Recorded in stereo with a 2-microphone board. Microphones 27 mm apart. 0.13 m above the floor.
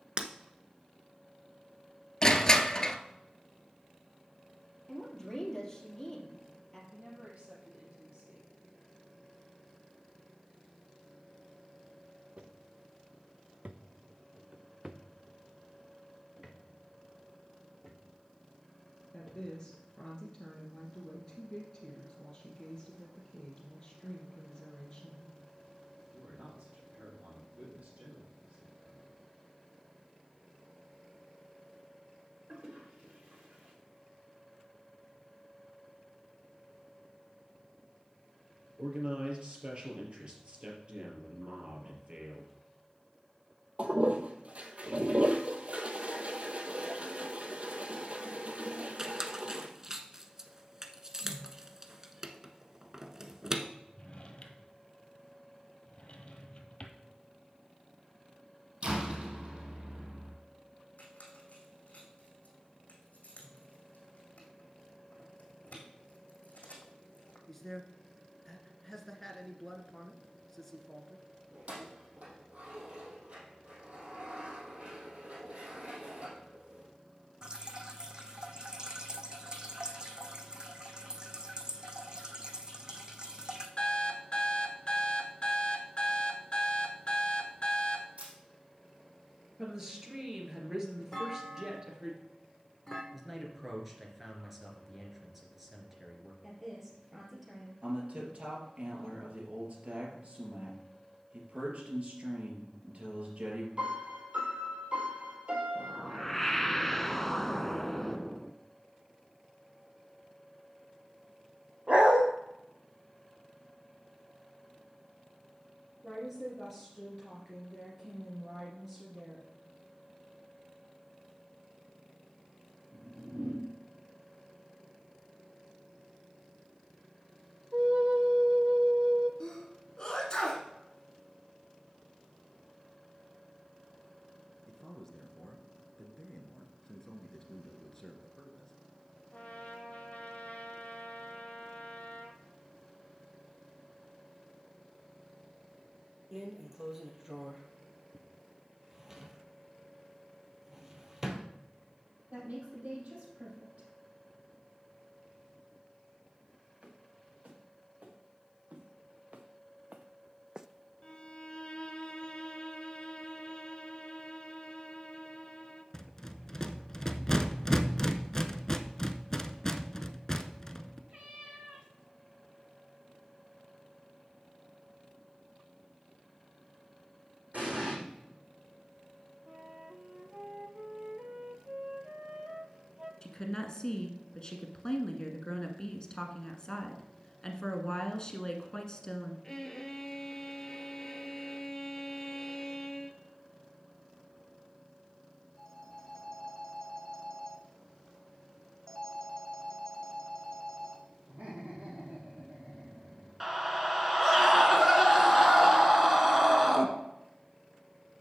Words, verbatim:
And what dream does she mean? I've never accepted intimacy. At this, Phronsie turned and wiped away two big tears while she gazed up at the cage in extreme commiseration. You are not such a paragon of goodness, generally, Organized special interests stepped in when the mob had failed. Is there... Has the hat any blood upon it? Sissy faltered. From the stream had risen the first jet of her... As night approached, I found myself at the entrance of the cemetery work. At this, Phronsie turned. On the tip-top antler of the old stag sumac, he perched and strained until his jetty... Right as they thus stood talking, there came in riding Sir Garrett. In and closing its drawer. That makes the day just perfect. She could not see, but she could plainly hear the grown-up bees talking outside, and for a while she lay quite still and...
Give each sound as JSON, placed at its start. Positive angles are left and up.
{"t": 0.2, "sound": "breaking glass", "side_deg": -40, "distance_m": 0.9}
{"t": 2.2, "sound": "crushing", "side_deg": 25, "distance_m": 0.8}
{"t": 4.9, "sound": "a woman speaking", "side_deg": 15, "distance_m": 3.0}
{"t": 6.9, "sound": "a woman speaking", "side_deg": -65, "distance_m": 4.5}
{"t": 12.4, "sound": "footsteps", "side_deg": -60, "distance_m": 0.9}
{"t": 19.1, "sound": "a woman speaking", "side_deg": 15, "distance_m": 2.5}
{"t": 26.1, "sound": "a man speaking", "side_deg": -70, "distance_m": 4.5}
{"t": 32.5, "sound": "a toilet flushing", "side_deg": -70, "distance_m": 4.5}
{"t": 38.8, "sound": "a man speaking", "side_deg": -40, "distance_m": 3.0}
{"t": 43.8, "sound": "a toilet flushing", "side_deg": -55, "distance_m": 1.0}
{"t": 49.0, "sound": "a squeak", "side_deg": -25, "distance_m": 0.8}
{"t": 53.9, "sound": "a drawer", "side_deg": 40, "distance_m": 1.1}
{"t": 58.8, "sound": "a door slam", "side_deg": -50, "distance_m": 4.0}
{"t": 61.0, "sound": "a squeak", "side_deg": 65, "distance_m": 2.5}
{"t": 67.5, "sound": "a man speaking", "side_deg": 10, "distance_m": 1.4}
{"t": 71.5, "sound": "keys jangling", "side_deg": -70, "distance_m": 3.5}
{"t": 77.4, "sound": "dripping", "side_deg": -30, "distance_m": 1.1}
{"t": 83.8, "sound": "an alarm clock", "side_deg": 40, "distance_m": 1.0}
{"t": 88.2, "sound": "a camera shutter", "side_deg": -60, "distance_m": 4.0}
{"t": 89.6, "sound": "a woman speaking", "side_deg": -20, "distance_m": 2.5}
{"t": 91.1, "sound": "a clunk", "side_deg": 20, "distance_m": 3.0}
{"t": 93.1, "sound": "a man speaking", "side_deg": -10, "distance_m": 2.5}
{"t": 96.4, "sound": "a woman speaking", "side_deg": -5, "distance_m": 2.5}
{"t": 97.8, "sound": "a man speaking", "side_deg": -60, "distance_m": 3.0}
{"t": 103.8, "sound": "a piano", "side_deg": -55, "distance_m": 3.0}
{"t": 105.8, "sound": "a whoosh", "side_deg": 10, "distance_m": 0.7}
{"t": 111.9, "sound": "a dog barking", "side_deg": -50, "distance_m": 2.5}
{"t": 116.0, "sound": "a woman speaking", "side_deg": -10, "distance_m": 2.5}
{"t": 122.9, "sound": "a whoosh", "side_deg": -75, "distance_m": 4.5}
{"t": 127.7, "sound": "a flute", "side_deg": -40, "distance_m": 0.8}
{"t": 129.4, "sound": "a sneeze", "side_deg": 25, "distance_m": 1.6}
{"t": 134.7, "sound": "a man speaking", "side_deg": 15, "distance_m": 1.6}
{"t": 139.3, "sound": "a trumpet", "side_deg": 75, "distance_m": 1.1}
{"t": 146.3, "sound": "a drawer", "side_deg": -15, "distance_m": 1.3}
{"t": 152.3, "sound": "a woman speaking", "side_deg": -70, "distance_m": 4.0}
{"t": 156.8, "sound": "footsteps", "side_deg": -65, "distance_m": 4.5}
{"t": 161.0, "sound": "a violin", "side_deg": 35, "distance_m": 0.6}
{"t": 165.9, "sound": "a rattle", "side_deg": 25, "distance_m": 0.6}
{"t": 171.1, "sound": "a cat meowing", "side_deg": -40, "distance_m": 2.0}
{"t": 177.5, "sound": "an explosion", "side_deg": -70, "distance_m": 5.0}
{"t": 179.5, "sound": "a flute", "side_deg": -30, "distance_m": 0.7}
{"t": 183.2, "sound": "a woman speaking", "side_deg": 25, "distance_m": 1.1}
{"t": 189.4, "sound": "a violin", "side_deg": 20, "distance_m": 0.6}
{"t": 195.6, "sound": "a phone ringing", "side_deg": 25, "distance_m": 0.9}
{"t": 201.3, "sound": "laughter", "side_deg": -60, "distance_m": 4.0}
{"t": 203.4, "sound": "a scream", "side_deg": -10, "distance_m": 1.7}